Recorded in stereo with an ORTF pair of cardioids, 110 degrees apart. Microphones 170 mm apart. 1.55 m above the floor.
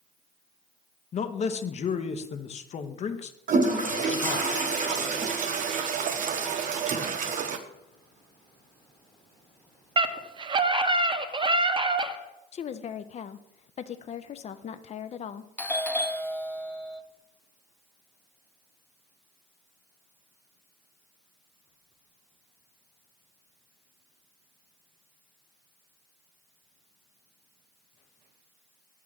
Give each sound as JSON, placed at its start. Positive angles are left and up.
{"t": 1.1, "sound": "a man speaking", "azimuth_deg": 40, "distance_m": 0.8}
{"t": 3.5, "sound": "a toilet flushing", "azimuth_deg": -50, "distance_m": 0.9}
{"t": 10.0, "sound": "a scream", "azimuth_deg": -30, "distance_m": 0.7}
{"t": 12.5, "sound": "a woman speaking", "azimuth_deg": 40, "distance_m": 0.5}
{"t": 15.6, "sound": "a doorbell", "azimuth_deg": 10, "distance_m": 0.7}